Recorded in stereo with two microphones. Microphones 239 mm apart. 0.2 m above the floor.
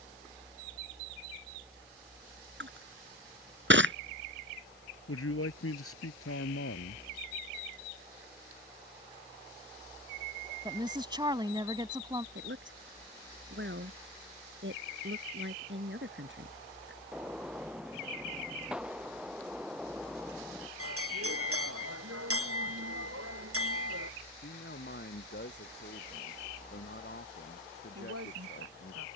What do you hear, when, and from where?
2.6 s crushing: 55° right (ahead or behind)
5.1 s a man speaking: 70° left (ahead or behind)
10.7 s a woman speaking: 20° right (ahead or behind)
12.3 s a woman speaking: 55° right (ahead or behind)
17.1 s a gunshot: 5° right (ahead or behind)
20.8 s a bell: 70° right (ahead or behind)
24.4 s a man speaking: 50° left (ahead or behind)
27.9 s a woman speaking: 75° right (ahead or behind)